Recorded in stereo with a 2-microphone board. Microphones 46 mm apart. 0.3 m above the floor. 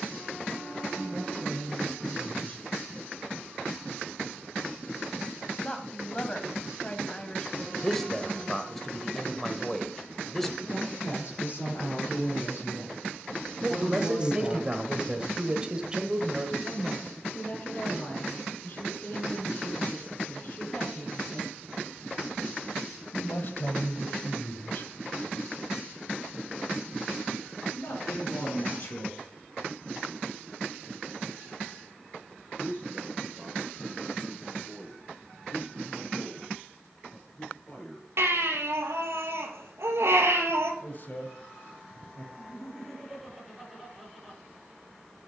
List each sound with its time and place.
0.9 s a man speaking: 30° left (ahead or behind), 5 m
5.6 s a woman speaking: 20° left (ahead or behind), 1.6 m
7.8 s a man speaking: 10° left (ahead or behind), 0.9 m
10.6 s a woman speaking: 50° left (ahead or behind), 6.5 m
13.6 s a man speaking: 25° right (ahead or behind), 1.3 m
16.6 s a woman speaking: 50° left (ahead or behind), 4 m
23.1 s a man speaking: 50° left (ahead or behind), 1.6 m
27.7 s a man speaking: 55° left (ahead or behind), 5 m
32.6 s a man speaking: 45° left (ahead or behind), 6 m
38.2 s a baby crying: 70° right (ahead or behind), 3 m
40.8 s a man speaking: 50° left (ahead or behind), 1.2 m
42.4 s laughter: centre (ahead or behind), 6.5 m